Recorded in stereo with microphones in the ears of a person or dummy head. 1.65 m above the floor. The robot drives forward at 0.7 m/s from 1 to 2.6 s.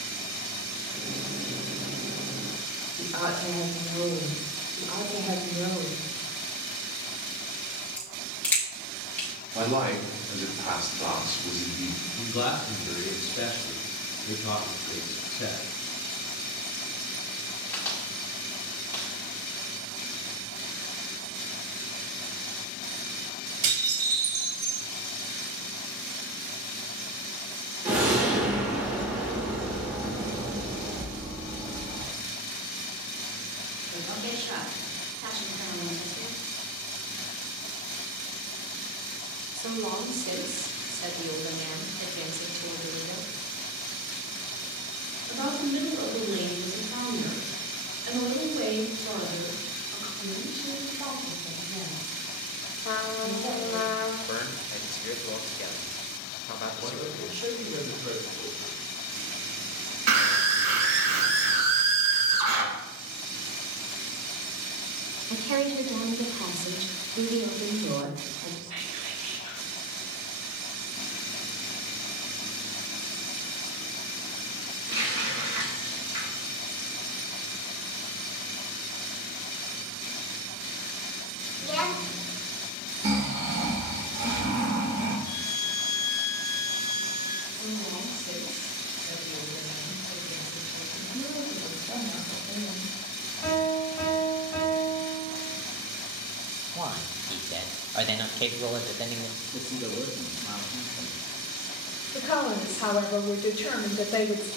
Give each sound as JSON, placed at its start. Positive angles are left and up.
{"t": 3.0, "sound": "a woman speaking", "side_deg": -25, "distance_m": 1.3}
{"t": 8.0, "sound": "a crack", "side_deg": 10, "distance_m": 1.1}
{"t": 9.5, "sound": "a man speaking", "side_deg": -35, "distance_m": 1.4}
{"t": 12.2, "sound": "a man speaking", "side_deg": 85, "distance_m": 1.2}
{"t": 17.7, "sound": "a crack", "side_deg": 15, "distance_m": 1.6}
{"t": 23.6, "sound": "dishes clattering", "side_deg": -70, "distance_m": 1.9}
{"t": 27.9, "sound": "a whoosh", "side_deg": -25, "distance_m": 0.9}
{"t": 33.9, "sound": "a woman speaking", "side_deg": -70, "distance_m": 2.5}
{"t": 39.5, "sound": "a woman speaking", "side_deg": -60, "distance_m": 0.9}
{"t": 45.3, "sound": "a woman speaking", "side_deg": -70, "distance_m": 2.5}
{"t": 50.2, "sound": "a woman speaking", "side_deg": -20, "distance_m": 1.8}
{"t": 52.9, "sound": "a trumpet", "side_deg": 80, "distance_m": 0.5}
{"t": 54.3, "sound": "a man speaking", "side_deg": 65, "distance_m": 0.5}
{"t": 56.8, "sound": "a man speaking", "side_deg": -70, "distance_m": 1.3}
{"t": 60.1, "sound": "a scream", "side_deg": -85, "distance_m": 1.9}
{"t": 65.3, "sound": "a woman speaking", "side_deg": -70, "distance_m": 0.8}
{"t": 68.6, "sound": "whispering", "side_deg": -85, "distance_m": 1.3}
{"t": 74.9, "sound": "a running tap", "side_deg": -55, "distance_m": 2.0}
{"t": 81.6, "sound": "a child speaking", "side_deg": 0, "distance_m": 1.0}
{"t": 83.0, "sound": "snoring", "side_deg": -50, "distance_m": 1.1}
{"t": 85.2, "sound": "a violin", "side_deg": 30, "distance_m": 0.6}
{"t": 87.5, "sound": "a woman speaking", "side_deg": -80, "distance_m": 2.5}
{"t": 90.9, "sound": "a woman speaking", "side_deg": -20, "distance_m": 1.4}
{"t": 93.4, "sound": "a piano", "side_deg": 20, "distance_m": 2.5}
{"t": 96.8, "sound": "a man speaking", "side_deg": -20, "distance_m": 0.5}
{"t": 99.5, "sound": "a man speaking", "side_deg": -15, "distance_m": 0.7}
{"t": 102.1, "sound": "a woman speaking", "side_deg": 30, "distance_m": 0.6}